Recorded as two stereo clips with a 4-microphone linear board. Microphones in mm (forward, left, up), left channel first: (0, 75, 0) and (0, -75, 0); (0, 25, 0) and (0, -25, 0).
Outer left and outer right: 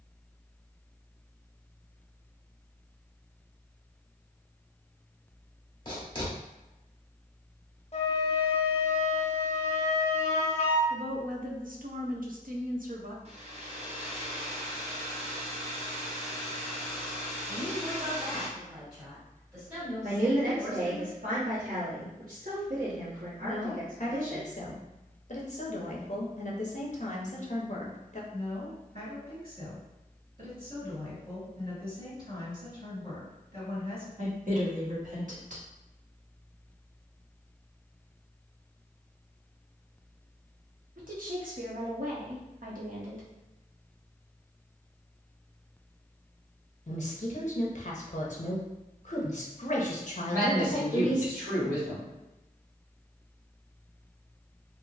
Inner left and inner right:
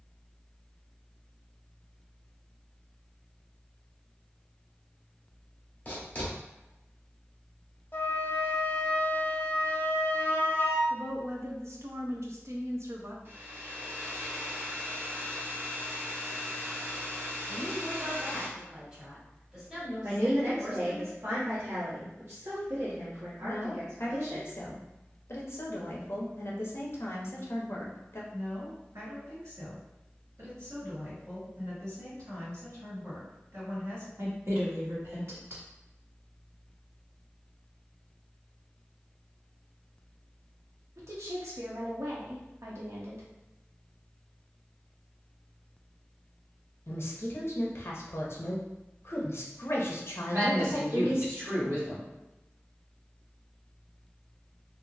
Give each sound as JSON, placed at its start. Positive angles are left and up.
{"t": 5.8, "sound": "writing", "side_deg": 30, "distance_m": 1.3}
{"t": 7.9, "sound": "a flute", "side_deg": 45, "distance_m": 0.5}
{"t": 10.9, "sound": "a woman speaking", "side_deg": -70, "distance_m": 0.6}
{"t": 13.2, "sound": "a hair dryer", "side_deg": -45, "distance_m": 0.7}
{"t": 17.5, "sound": "a woman speaking", "side_deg": -15, "distance_m": 1.8}
{"t": 20.0, "sound": "a woman speaking", "side_deg": -75, "distance_m": 1.0}
{"t": 23.4, "sound": "a woman speaking", "side_deg": 55, "distance_m": 0.7}
{"t": 28.3, "sound": "a woman speaking", "side_deg": -80, "distance_m": 2.0}
{"t": 34.2, "sound": "a woman speaking", "side_deg": -60, "distance_m": 1.1}
{"t": 41.0, "sound": "a woman speaking", "side_deg": -70, "distance_m": 0.7}
{"t": 46.9, "sound": "a woman speaking", "side_deg": 55, "distance_m": 0.7}
{"t": 50.3, "sound": "a man speaking", "side_deg": -80, "distance_m": 1.6}